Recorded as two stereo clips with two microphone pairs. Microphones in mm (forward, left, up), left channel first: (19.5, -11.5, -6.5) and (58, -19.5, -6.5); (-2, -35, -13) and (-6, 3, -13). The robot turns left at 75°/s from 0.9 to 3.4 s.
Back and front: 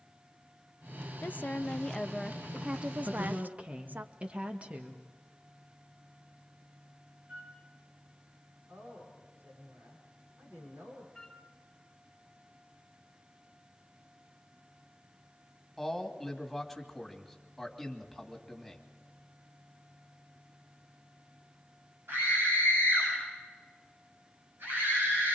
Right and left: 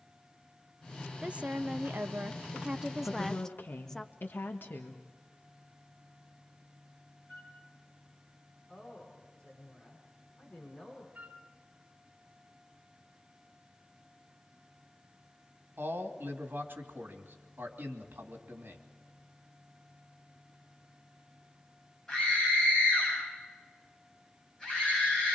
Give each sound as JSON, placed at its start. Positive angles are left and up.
{"t": 1.2, "sound": "a woman speaking", "azimuth_deg": 150, "distance_m": 0.6}
{"t": 3.0, "sound": "a woman speaking", "azimuth_deg": -40, "distance_m": 1.6}
{"t": 7.3, "sound": "a flute", "azimuth_deg": 5, "distance_m": 7.0}
{"t": 8.7, "sound": "a woman speaking", "azimuth_deg": -25, "distance_m": 6.0}
{"t": 11.2, "sound": "a flute", "azimuth_deg": 80, "distance_m": 1.7}
{"t": 15.8, "sound": "a man speaking", "azimuth_deg": 75, "distance_m": 2.5}
{"t": 22.1, "sound": "a scream", "azimuth_deg": -10, "distance_m": 9.5}